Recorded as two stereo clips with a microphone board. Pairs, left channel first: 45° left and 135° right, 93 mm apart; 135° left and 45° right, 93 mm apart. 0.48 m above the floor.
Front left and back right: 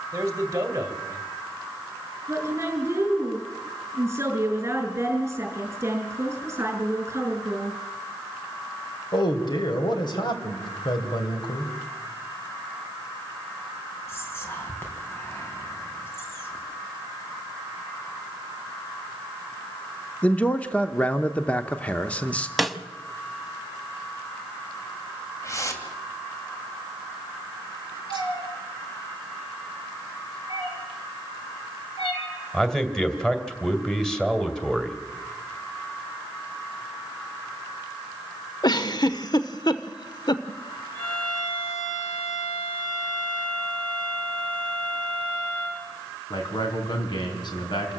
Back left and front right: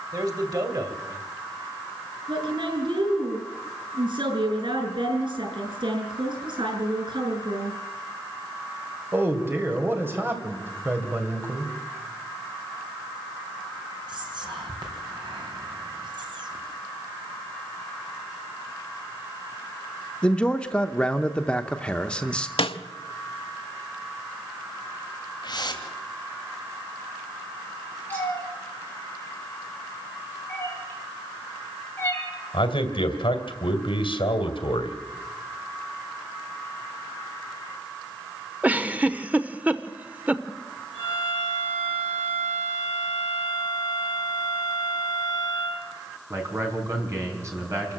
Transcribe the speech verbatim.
There's the dodo, Frank. What can I do? And Sylvia was out of bed in a second, standing close beside the little colored girl. Oh dear, what has happened? Cried the bunny uncle. Then George got round at the back of Harris and... I think the effect would be salutary. Like rival gun gangs in the back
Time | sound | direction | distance
0.1 | a man speaking | 80° right | 2.5 m
2.3 | a woman speaking | 70° right | 6.5 m
9.1 | a man speaking | 20° left | 2.5 m
14.1 | whispering | 15° right | 4 m
20.2 | a man speaking | 80° left | 0.8 m
22.6 | a snare drum | 135° left | 0.9 m
25.4 | a whoosh | 100° left | 2.5 m
28.1 | a cat meowing | 65° left | 4.5 m
32.5 | a man speaking | 130° left | 2 m
38.6 | a giggle | 25° left | 0.9 m
40.9 | a violin | 15° right | 9 m
46.3 | a man speaking | 10° left | 4 m